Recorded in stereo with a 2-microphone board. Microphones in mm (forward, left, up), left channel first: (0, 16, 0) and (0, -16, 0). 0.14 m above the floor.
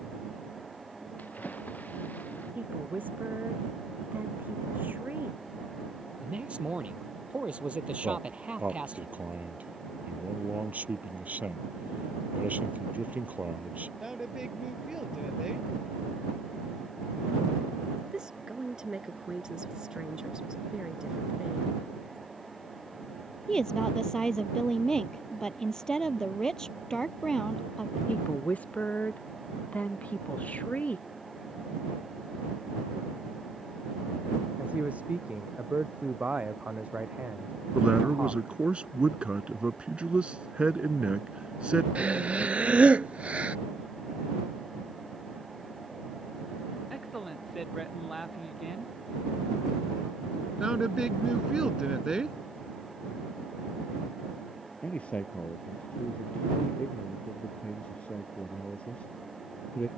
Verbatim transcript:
People whispered, then people shrieked. The next morning, Horace was at the shop at half up, past... declined in one long sweeping ascent, passing through drifting clouds. Found a big new field, didn't they? This going to make acquaintance with strangers was a very different thing. He is about the size of Billy Mink, but instead of the rich, dark brown of... People whispered, then people shrieked. As he was speaking, a bird flew by upon his right hand. The latter was a coarse woodcut of a pugilist's head and neck, set... Excellent, said Breton, laughing again. Found a big new field, didn't they? Any psychologist who is acutely ignorant of the claims of psychoanalysis could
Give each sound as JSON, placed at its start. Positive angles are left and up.
{"t": 1.2, "sound": "a splash", "side_deg": 70}
{"t": 2.5, "sound": "a woman speaking", "side_deg": -80}
{"t": 6.2, "sound": "a man speaking", "side_deg": -45}
{"t": 8.0, "sound": "a man speaking", "side_deg": -60}
{"t": 14.0, "sound": "a woman speaking", "side_deg": -20}
{"t": 18.0, "sound": "a woman speaking", "side_deg": -30}
{"t": 23.5, "sound": "a woman speaking", "side_deg": 25}
{"t": 28.1, "sound": "a woman speaking", "side_deg": 50}
{"t": 34.6, "sound": "a man speaking", "side_deg": -55}
{"t": 37.8, "sound": "a man speaking", "side_deg": -40}
{"t": 42.0, "sound": "breathing", "side_deg": -45}
{"t": 46.9, "sound": "a man speaking", "side_deg": 5}
{"t": 50.6, "sound": "a woman speaking", "side_deg": -25}
{"t": 54.8, "sound": "a man speaking", "side_deg": 50}